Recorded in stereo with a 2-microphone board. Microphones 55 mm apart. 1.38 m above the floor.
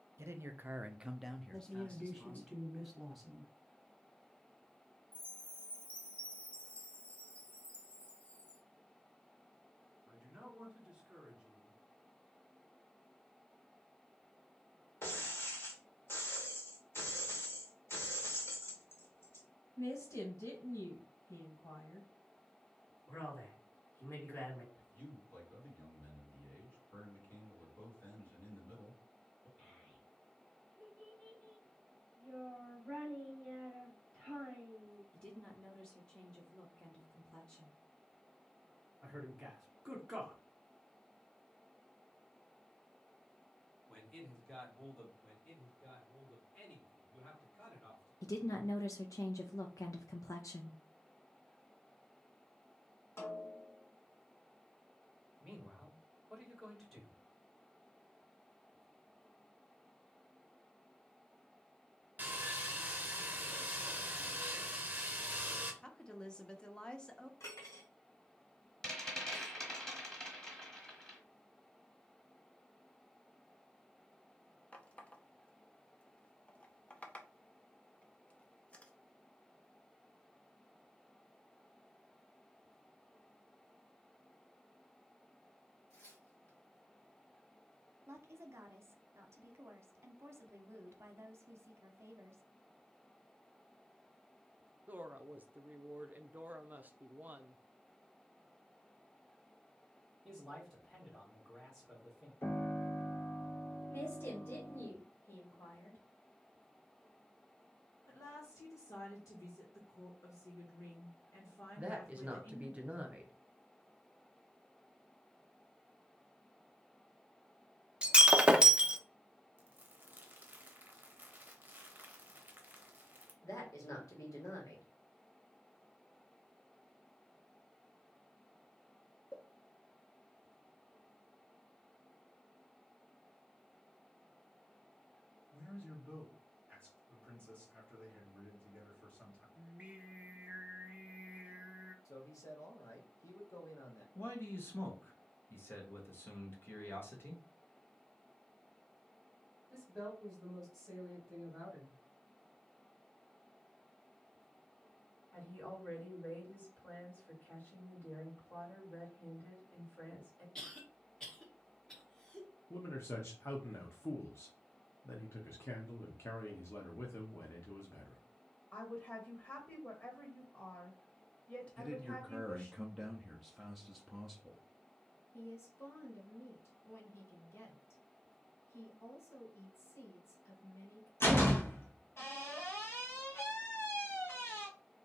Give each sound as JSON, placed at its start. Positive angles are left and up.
{"t": 0.2, "sound": "a man speaking", "side_deg": -55, "distance_m": 0.6}
{"t": 1.5, "sound": "a man speaking", "side_deg": 0, "distance_m": 0.9}
{"t": 5.1, "sound": "a chime", "side_deg": 25, "distance_m": 0.7}
{"t": 10.1, "sound": "a man speaking", "side_deg": -15, "distance_m": 2.0}
{"t": 15.0, "sound": "breaking glass", "side_deg": 50, "distance_m": 1.5}
{"t": 19.8, "sound": "a woman speaking", "side_deg": 65, "distance_m": 1.9}
{"t": 23.1, "sound": "a man speaking", "side_deg": 45, "distance_m": 2.5}
{"t": 24.8, "sound": "a man speaking", "side_deg": 40, "distance_m": 2.5}
{"t": 29.6, "sound": "a child speaking", "side_deg": 15, "distance_m": 2.0}
{"t": 35.1, "sound": "a woman speaking", "side_deg": 20, "distance_m": 0.8}
{"t": 39.0, "sound": "a man speaking", "side_deg": 0, "distance_m": 1.0}
{"t": 43.9, "sound": "a man speaking", "side_deg": 15, "distance_m": 1.5}
{"t": 45.2, "sound": "a man speaking", "side_deg": 20, "distance_m": 1.9}
{"t": 48.2, "sound": "a woman speaking", "side_deg": 80, "distance_m": 0.5}
{"t": 53.2, "sound": "a snare drum", "side_deg": 50, "distance_m": 1.3}
{"t": 55.4, "sound": "a man speaking", "side_deg": 0, "distance_m": 2.0}
{"t": 62.2, "sound": "sawing", "side_deg": -30, "distance_m": 0.8}
{"t": 65.8, "sound": "a woman speaking", "side_deg": 15, "distance_m": 0.7}
{"t": 67.4, "sound": "cutlery clinking", "side_deg": 70, "distance_m": 1.8}
{"t": 68.8, "sound": "a rattle", "side_deg": 10, "distance_m": 1.4}
{"t": 74.7, "sound": "a running tap", "side_deg": 25, "distance_m": 0.6}
{"t": 85.9, "sound": "tearing paper", "side_deg": 45, "distance_m": 2.0}
{"t": 88.1, "sound": "a woman speaking", "side_deg": -50, "distance_m": 0.9}
{"t": 94.9, "sound": "a woman speaking", "side_deg": -30, "distance_m": 0.6}
{"t": 100.2, "sound": "a man speaking", "side_deg": 10, "distance_m": 1.7}
{"t": 102.4, "sound": "a piano", "side_deg": 45, "distance_m": 0.8}
{"t": 103.9, "sound": "a woman speaking", "side_deg": 45, "distance_m": 2.0}
{"t": 108.1, "sound": "a woman speaking", "side_deg": 75, "distance_m": 1.5}
{"t": 111.8, "sound": "a woman speaking", "side_deg": -25, "distance_m": 1.2}
{"t": 118.0, "sound": "breaking glass", "side_deg": -20, "distance_m": 0.5}
{"t": 119.6, "sound": "crumpling", "side_deg": -30, "distance_m": 0.9}
{"t": 123.4, "sound": "a woman speaking", "side_deg": 80, "distance_m": 1.5}
{"t": 129.3, "sound": "a pop", "side_deg": 20, "distance_m": 1.0}
{"t": 135.5, "sound": "a man speaking", "side_deg": 25, "distance_m": 1.9}
{"t": 139.6, "sound": "singing", "side_deg": -20, "distance_m": 0.7}
{"t": 142.1, "sound": "a man speaking", "side_deg": 70, "distance_m": 1.1}
{"t": 144.2, "sound": "a man speaking", "side_deg": 45, "distance_m": 1.4}
{"t": 149.7, "sound": "a woman speaking", "side_deg": 5, "distance_m": 2.0}
{"t": 155.3, "sound": "a woman speaking", "side_deg": 35, "distance_m": 2.5}
{"t": 160.6, "sound": "a cough", "side_deg": 15, "distance_m": 1.5}
{"t": 162.7, "sound": "a man speaking", "side_deg": 50, "distance_m": 0.7}
{"t": 168.7, "sound": "a woman speaking", "side_deg": 35, "distance_m": 1.0}
{"t": 171.8, "sound": "a man speaking", "side_deg": 0, "distance_m": 0.6}
{"t": 175.3, "sound": "a woman speaking", "side_deg": 50, "distance_m": 1.5}
{"t": 181.2, "sound": "a door slam", "side_deg": 45, "distance_m": 1.5}